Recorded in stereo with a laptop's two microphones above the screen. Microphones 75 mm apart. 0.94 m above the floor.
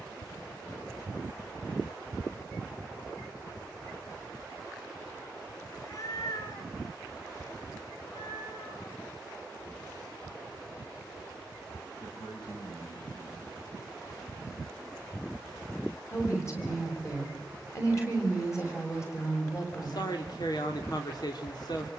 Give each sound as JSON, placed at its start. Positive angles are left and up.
{"t": 5.7, "sound": "a cat meowing", "side_deg": 40, "distance_m": 2.5}
{"t": 12.0, "sound": "a man speaking", "side_deg": 70, "distance_m": 6.0}
{"t": 16.1, "sound": "a woman speaking", "side_deg": 35, "distance_m": 6.5}
{"t": 19.7, "sound": "a man speaking", "side_deg": 55, "distance_m": 2.5}